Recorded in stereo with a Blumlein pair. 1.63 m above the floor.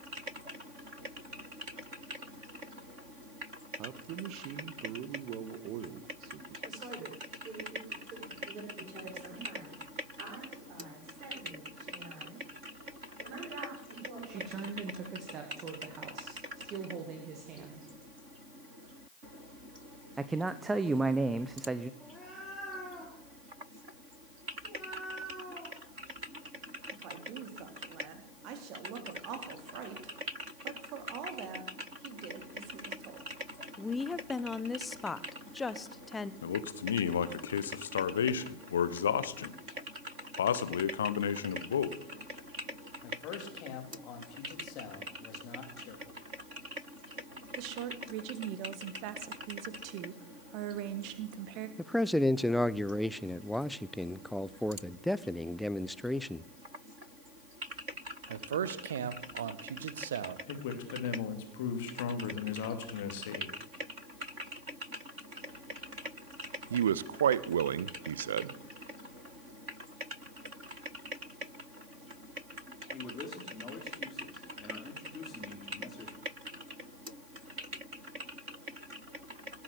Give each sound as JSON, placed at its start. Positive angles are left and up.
{"t": 3.8, "sound": "a man speaking", "azimuth_deg": -40, "distance_m": 1.4}
{"t": 6.7, "sound": "a woman speaking", "azimuth_deg": -30, "distance_m": 6.5}
{"t": 8.4, "sound": "a woman speaking", "azimuth_deg": -40, "distance_m": 6.5}
{"t": 14.3, "sound": "a woman speaking", "azimuth_deg": -30, "distance_m": 2.5}
{"t": 20.2, "sound": "a man speaking", "azimuth_deg": -10, "distance_m": 0.6}
{"t": 22.0, "sound": "a cat meowing", "azimuth_deg": 10, "distance_m": 6.5}
{"t": 26.9, "sound": "a woman speaking", "azimuth_deg": -40, "distance_m": 3.0}
{"t": 33.8, "sound": "a woman speaking", "azimuth_deg": 10, "distance_m": 0.8}
{"t": 36.4, "sound": "a man speaking", "azimuth_deg": 65, "distance_m": 1.1}
{"t": 43.0, "sound": "a man speaking", "azimuth_deg": 40, "distance_m": 3.0}
{"t": 47.6, "sound": "a woman speaking", "azimuth_deg": -45, "distance_m": 1.4}
{"t": 51.8, "sound": "a man speaking", "azimuth_deg": 0, "distance_m": 0.5}
{"t": 58.3, "sound": "a man speaking", "azimuth_deg": -60, "distance_m": 1.1}
{"t": 60.5, "sound": "a man speaking", "azimuth_deg": 55, "distance_m": 2.5}
{"t": 66.7, "sound": "a man speaking", "azimuth_deg": -65, "distance_m": 0.6}
{"t": 72.9, "sound": "a man speaking", "azimuth_deg": 15, "distance_m": 3.5}